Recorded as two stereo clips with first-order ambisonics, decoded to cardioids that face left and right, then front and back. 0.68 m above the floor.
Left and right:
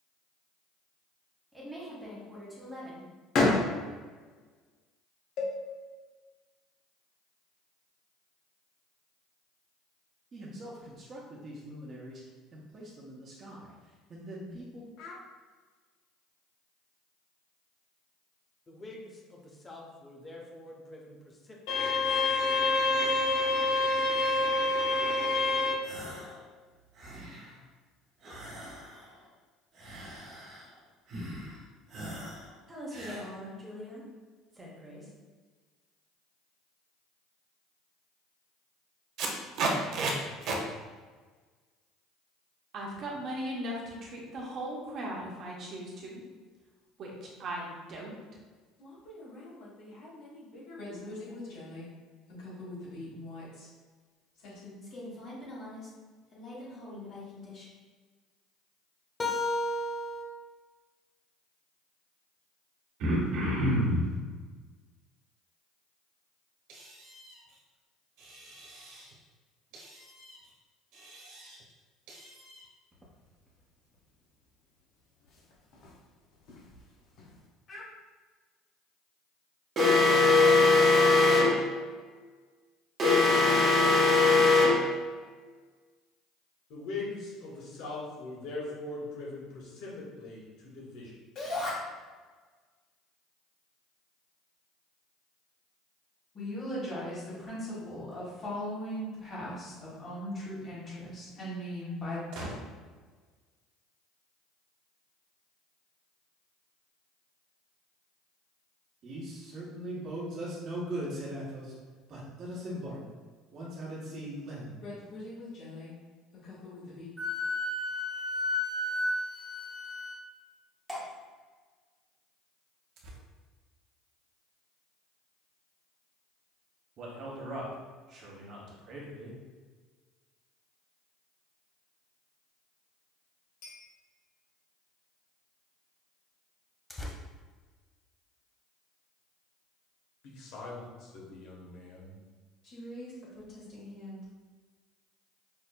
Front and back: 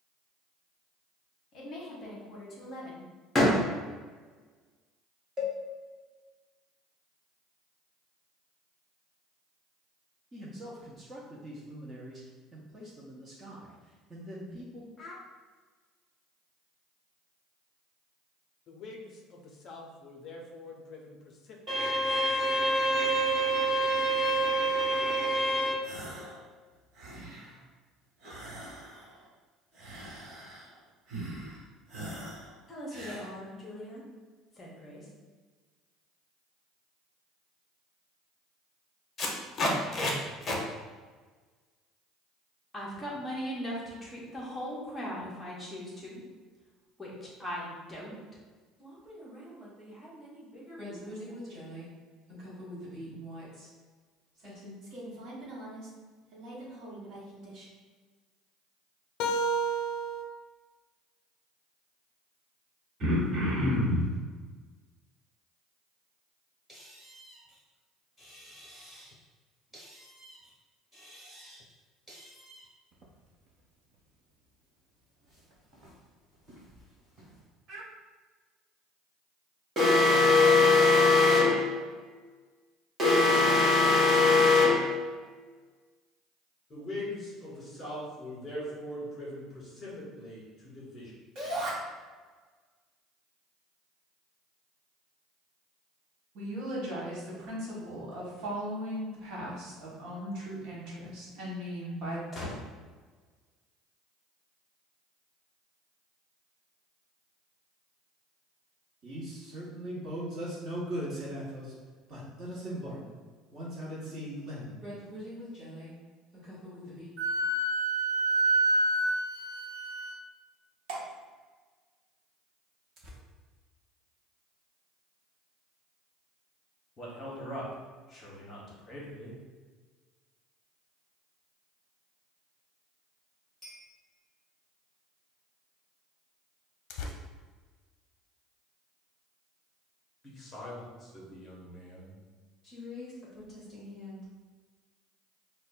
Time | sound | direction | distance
1.5 | a woman speaking | 10° right | 0.8 m
3.4 | a door slam | 65° left | 0.7 m
5.4 | a cowbell | 120° left | 0.9 m
10.3 | a man speaking | 120° right | 0.6 m
15.0 | a child speaking | 70° left | 0.7 m
18.7 | a man speaking | 20° left | 0.5 m
21.7 | a violin | 105° left | 1.5 m
25.8 | a gasp | 135° right | 1.5 m
32.7 | a woman speaking | 40° right | 0.7 m
39.2 | tape being pulled | 60° right | 0.6 m
42.7 | a woman speaking | 80° right | 0.7 m
48.8 | a woman speaking | 85° left | 1.8 m
50.8 | a woman speaking | 120° left | 2.0 m
54.8 | a woman speaking | 145° left | 1.2 m
59.2 | a guitar | 15° left | 0.5 m
63.0 | throat clearing | 125° right | 1.0 m
66.7 | a squeak | 95° right | 1.2 m
72.9 | footsteps | 160° right | 0.9 m
77.7 | a child speaking | 150° left | 0.8 m
79.8 | an alarm | 125° right | 0.9 m
86.7 | a man speaking | 70° left | 1.9 m
91.3 | a shout | 135° left | 1.7 m
96.3 | a woman speaking | 155° left | 1.4 m
102.3 | a gunshot | 80° right | 0.8 m
109.0 | a man speaking | 130° right | 1.2 m
114.8 | a woman speaking | 100° left | 1.1 m
117.2 | a flute | 170° right | 1.1 m
120.9 | dripping | straight behind | 0.8 m
123.0 | tearing paper | 120° right | 0.7 m
127.0 | a man speaking | 60° right | 0.9 m
133.6 | a clink | 90° left | 1.6 m
136.9 | tearing paper | 10° left | 0.5 m
140.2 | a man speaking | 75° left | 1.1 m
142.6 | a woman speaking | 65° left | 1.2 m